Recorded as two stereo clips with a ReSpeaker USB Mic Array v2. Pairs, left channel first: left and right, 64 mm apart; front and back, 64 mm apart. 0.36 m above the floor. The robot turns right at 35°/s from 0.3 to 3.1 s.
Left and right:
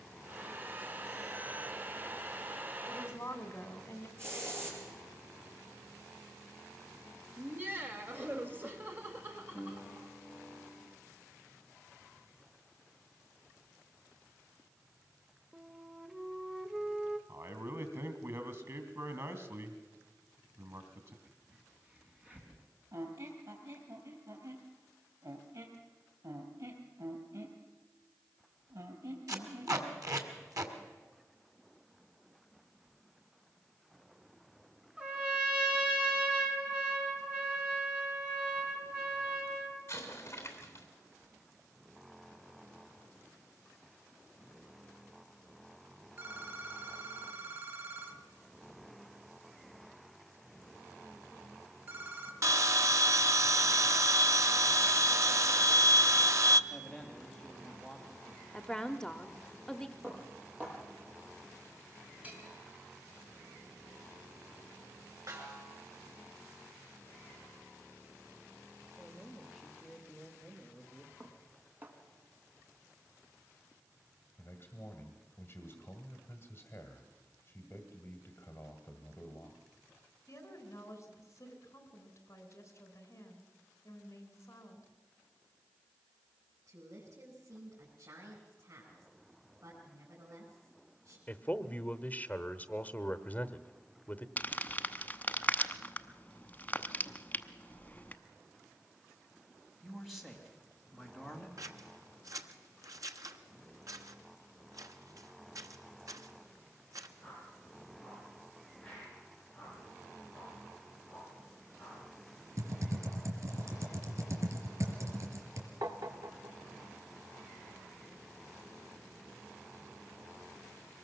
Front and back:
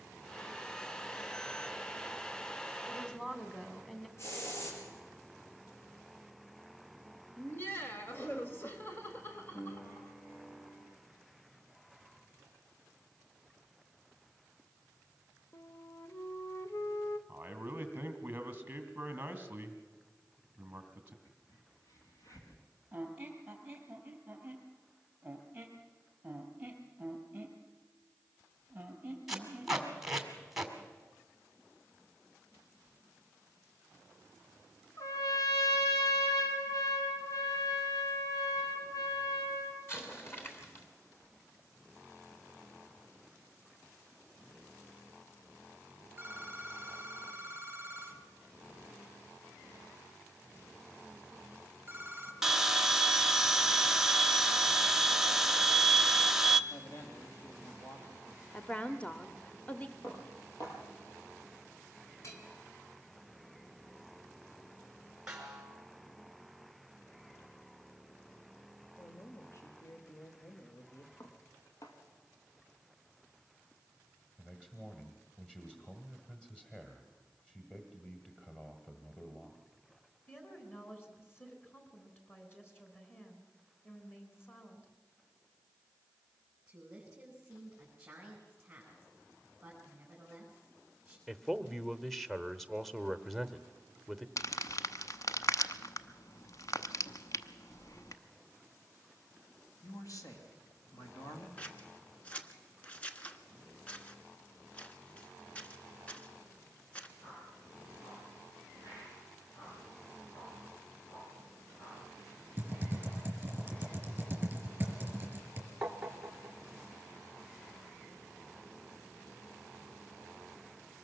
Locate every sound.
2.9 s a woman speaking: 70° left, 1.9 m; by 4.1 s 80° left, 1.9 m
4.2 s a hiss: 40° right, 5.5 m
7.4 s laughter: 40° right, 1.5 m
9.5 s a piano: straight ahead, 6.5 m
15.5 s a flute: 5° right, 0.9 m
17.3 s a man speaking: 115° right, 2.5 m
21.2 s a crack: 20° right, 3.5 m
22.9 s a squeak: 110° right, 3.5 m
29.3 s tape being pulled: 95° right, 2 m
35.0 s a trumpet: 10° right, 3 m
39.9 s an explosion: 50° left, 3.5 m
46.2 s a phone ringing: 125° right, 1.4 m
52.4 s a bell: 100° right, 0.6 m
56.7 s a man speaking: 10° left, 2 m
58.5 s a woman speaking: 25° left, 0.9 m
60.0 s dishes clattering: 20° right, 7 m
62.2 s a bell: 25° right, 4 m
65.3 s a snare drum: 100° right, 6 m
69.0 s a woman speaking: 5° right, 1.4 m
71.2 s dishes clattering: 30° right, 2.5 m
74.4 s a man speaking: 70° left, 1.8 m
80.3 s a woman speaking: 50° left, 3.5 m
86.7 s a woman speaking: 100° right, 4.5 m
91.3 s a man speaking: 85° left, 0.9 m
94.4 s crumpling: 30° left, 0.8 m
99.8 s a man speaking: straight ahead, 3 m
101.6 s scissors: 65° right, 1.1 m
107.2 s a whoosh: 15° left, 10 m
112.6 s typing on a keyboard: 120° right, 4 m
115.8 s tapping: 105° right, 1.1 m